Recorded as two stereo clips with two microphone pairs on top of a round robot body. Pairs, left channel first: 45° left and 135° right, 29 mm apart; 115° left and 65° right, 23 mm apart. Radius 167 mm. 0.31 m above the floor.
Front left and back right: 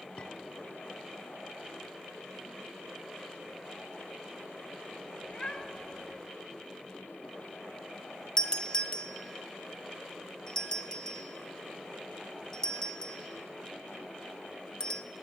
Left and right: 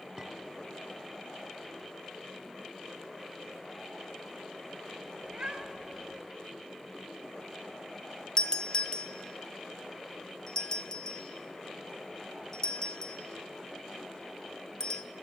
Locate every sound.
0.2 s a clink: 5° right, 5.5 m
5.2 s a cat meowing: 10° right, 2.5 m
8.4 s a doorbell: 80° left, 1.5 m